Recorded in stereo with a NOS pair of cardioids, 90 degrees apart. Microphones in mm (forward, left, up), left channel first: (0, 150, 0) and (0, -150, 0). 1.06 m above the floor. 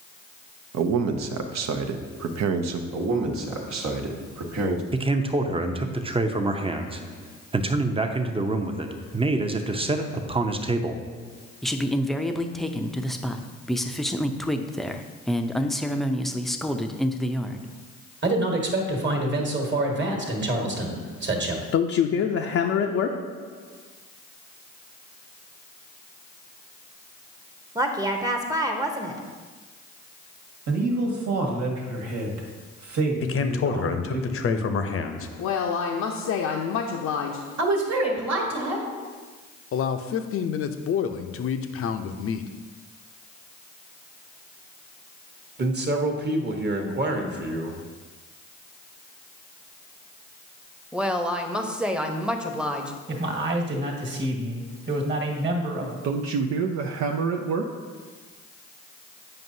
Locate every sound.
0.7 s a man speaking: 60° right, 0.7 m
2.9 s a man speaking: 65° right, 1.2 m
4.9 s a man speaking: 20° right, 0.7 m
11.6 s a man speaking: straight ahead, 0.5 m
18.2 s a man speaking: 40° right, 1.4 m
21.7 s a man speaking: 50° left, 0.6 m
27.8 s a woman speaking: 10° right, 0.8 m
30.7 s a man speaking: 70° right, 1.5 m
33.2 s a man speaking: 45° left, 0.8 m
35.4 s a woman speaking: 65° left, 0.7 m
37.6 s a woman speaking: 65° right, 1.4 m
39.7 s a man speaking: 50° left, 0.6 m
45.6 s a man speaking: 35° right, 1.1 m
50.9 s a woman speaking: 5° right, 0.8 m
53.1 s a man speaking: 40° right, 1.6 m
56.0 s a man speaking: 70° right, 0.6 m